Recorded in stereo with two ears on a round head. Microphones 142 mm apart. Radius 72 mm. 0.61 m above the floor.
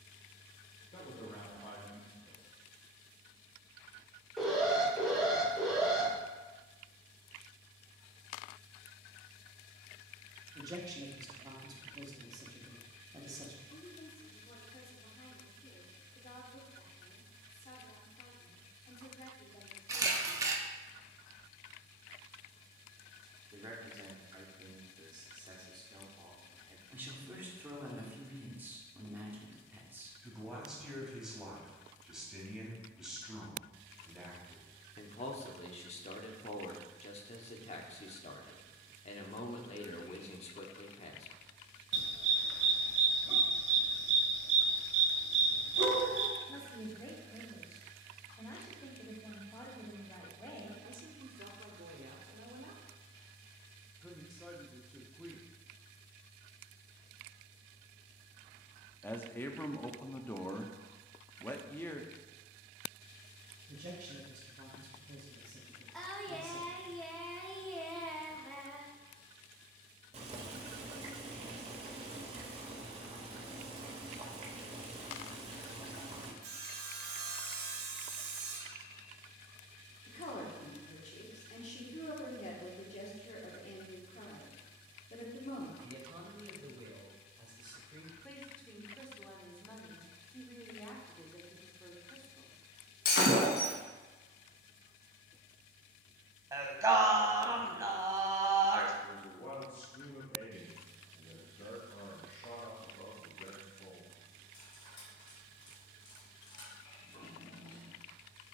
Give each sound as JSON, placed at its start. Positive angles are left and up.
{"t": 0.9, "sound": "a man speaking", "side_deg": 40, "distance_m": 2.5}
{"t": 4.4, "sound": "an alarm", "side_deg": 0, "distance_m": 3.0}
{"t": 10.6, "sound": "a man speaking", "side_deg": -25, "distance_m": 1.4}
{"t": 13.7, "sound": "a woman speaking", "side_deg": 40, "distance_m": 1.7}
{"t": 19.9, "sound": "a camera shutter", "side_deg": -20, "distance_m": 1.0}
{"t": 23.5, "sound": "a man speaking", "side_deg": -30, "distance_m": 1.7}
{"t": 26.9, "sound": "a man speaking", "side_deg": -15, "distance_m": 1.7}
{"t": 30.2, "sound": "a man speaking", "side_deg": -5, "distance_m": 3.0}
{"t": 35.0, "sound": "a man speaking", "side_deg": 40, "distance_m": 1.1}
{"t": 41.9, "sound": "a dog barking", "side_deg": -75, "distance_m": 1.5}
{"t": 46.4, "sound": "a woman speaking", "side_deg": 20, "distance_m": 1.6}
{"t": 50.8, "sound": "a woman speaking", "side_deg": -65, "distance_m": 1.5}
{"t": 54.0, "sound": "a man speaking", "side_deg": 0, "distance_m": 0.9}
{"t": 59.0, "sound": "a man speaking", "side_deg": 10, "distance_m": 0.6}
{"t": 63.7, "sound": "a man speaking", "side_deg": -65, "distance_m": 3.5}
{"t": 65.9, "sound": "singing", "side_deg": 0, "distance_m": 1.2}
{"t": 70.1, "sound": "boiling", "side_deg": -40, "distance_m": 1.2}
{"t": 76.4, "sound": "sawing", "side_deg": -70, "distance_m": 3.0}
{"t": 80.1, "sound": "a woman speaking", "side_deg": 45, "distance_m": 1.7}
{"t": 85.8, "sound": "a man speaking", "side_deg": -30, "distance_m": 2.0}
{"t": 88.2, "sound": "a woman speaking", "side_deg": 5, "distance_m": 1.7}
{"t": 93.0, "sound": "breaking glass", "side_deg": 75, "distance_m": 1.9}
{"t": 96.5, "sound": "singing", "side_deg": -20, "distance_m": 1.2}
{"t": 99.0, "sound": "a man speaking", "side_deg": 35, "distance_m": 4.0}
{"t": 104.5, "sound": "cutlery clinking", "side_deg": 30, "distance_m": 4.0}
{"t": 107.0, "sound": "a drawer", "side_deg": 25, "distance_m": 4.0}